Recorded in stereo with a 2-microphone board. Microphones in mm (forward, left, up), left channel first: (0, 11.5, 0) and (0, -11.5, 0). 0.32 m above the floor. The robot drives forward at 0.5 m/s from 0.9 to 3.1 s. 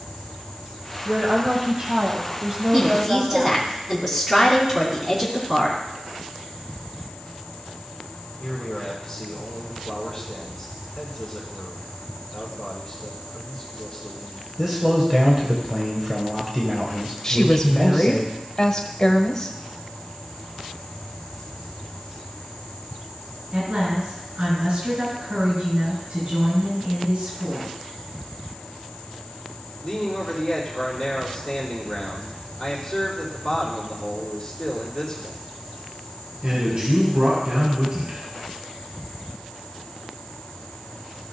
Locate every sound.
1.1 s a woman speaking: 45° right (ahead or behind), 1.2 m; by 3.6 s 35° right (ahead or behind), 1.4 m
2.7 s a woman speaking: 10° right (ahead or behind), 3 m
8.4 s a man speaking: 15° left (ahead or behind), 3 m
14.6 s a man speaking: 20° right (ahead or behind), 1.5 m
17.2 s a woman speaking: 20° left (ahead or behind), 1.3 m
23.5 s a woman speaking: 70° right (ahead or behind), 4 m
29.8 s a man speaking: 5° left (ahead or behind), 4 m
36.4 s a man speaking: 65° right (ahead or behind), 2.5 m